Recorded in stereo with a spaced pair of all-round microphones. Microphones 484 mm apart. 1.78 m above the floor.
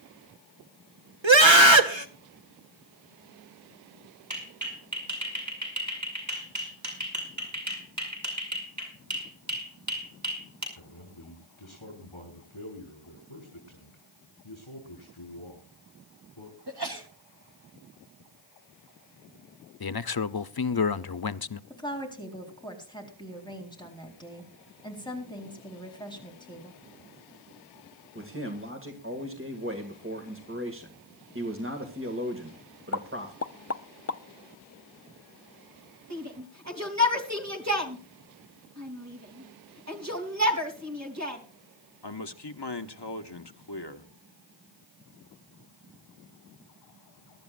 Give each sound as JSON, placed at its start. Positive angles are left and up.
{"t": 1.2, "sound": "a scream", "side_deg": -65, "distance_m": 1.7}
{"t": 4.3, "sound": "a clap", "side_deg": -35, "distance_m": 5.5}
{"t": 10.8, "sound": "a man speaking", "side_deg": 75, "distance_m": 4.0}
{"t": 16.7, "sound": "a sneeze", "side_deg": -50, "distance_m": 2.5}
{"t": 19.8, "sound": "a man speaking", "side_deg": 50, "distance_m": 0.6}
{"t": 21.7, "sound": "a woman speaking", "side_deg": 10, "distance_m": 4.0}
{"t": 28.1, "sound": "a man speaking", "side_deg": -25, "distance_m": 2.0}
{"t": 32.9, "sound": "a pop", "side_deg": 30, "distance_m": 0.5}
{"t": 36.1, "sound": "a shout", "side_deg": -35, "distance_m": 3.5}
{"t": 42.0, "sound": "a man speaking", "side_deg": 55, "distance_m": 1.2}